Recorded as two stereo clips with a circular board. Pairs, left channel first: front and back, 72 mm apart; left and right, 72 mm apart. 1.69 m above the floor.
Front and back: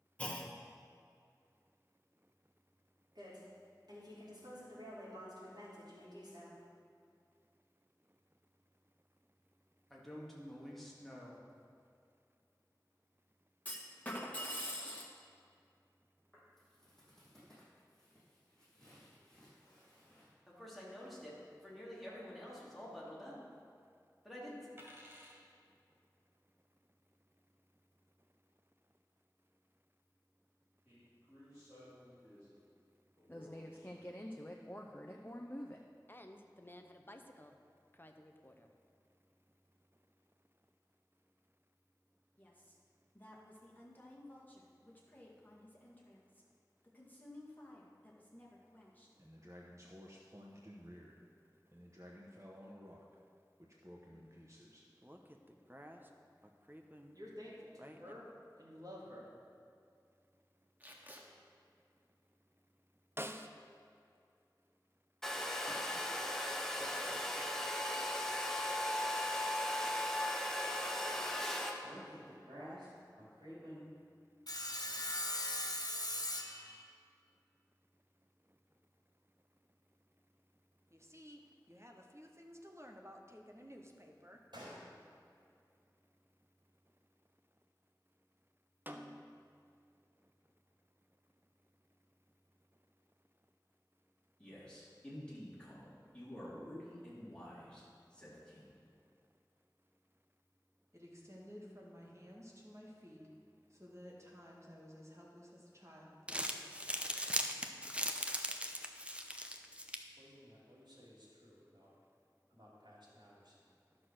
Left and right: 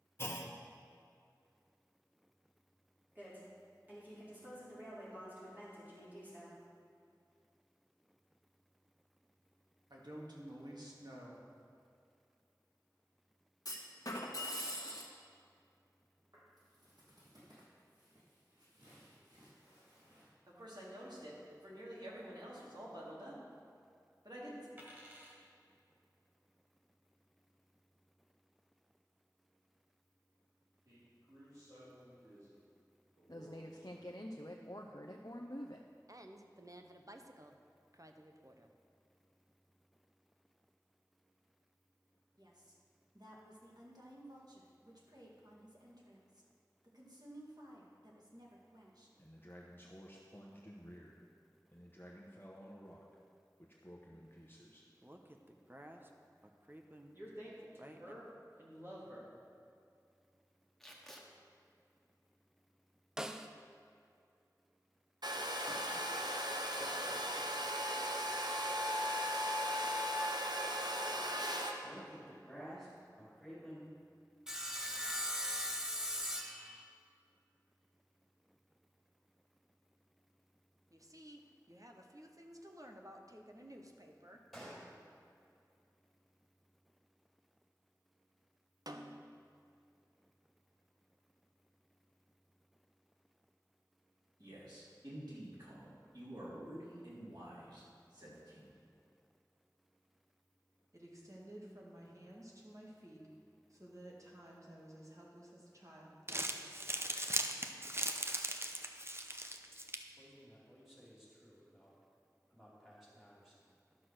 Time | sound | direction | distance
0.2 | a clunk | 65° left | 0.9 m
3.1 | a woman speaking | 160° right | 4 m
9.9 | a man speaking | 90° right | 2 m
13.7 | a clunk | 65° left | 1.3 m
16.3 | footsteps | 85° right | 4 m
20.5 | a man speaking | 90° right | 2.5 m
24.8 | a dropped coin | 140° right | 1.9 m
30.9 | a man speaking | 110° right | 4 m
33.3 | a woman speaking | 65° left | 0.6 m
36.1 | a woman speaking | 60° right | 0.8 m
42.4 | a woman speaking | 65° right | 2 m
49.2 | a man speaking | 145° left | 0.9 m
55.0 | a man speaking | 135° right | 0.7 m
57.1 | a man speaking | 145° right | 2.5 m
60.8 | tape being pulled | 165° left | 1.2 m
63.2 | a snare drum | 165° right | 0.5 m
65.2 | a hair dryer | 85° right | 0.9 m
71.8 | a man speaking | 175° left | 3 m
74.5 | sawing | 10° right | 0.8 m
80.9 | a woman speaking | 130° right | 1.0 m
84.5 | a gunshot | straight behind | 4.5 m
88.9 | a snare drum | 120° right | 0.6 m
94.4 | a man speaking | 80° right | 3.5 m
100.9 | a woman speaking | 130° right | 1.9 m
106.3 | crumpling | 115° right | 0.7 m
110.2 | a man speaking | 175° right | 3 m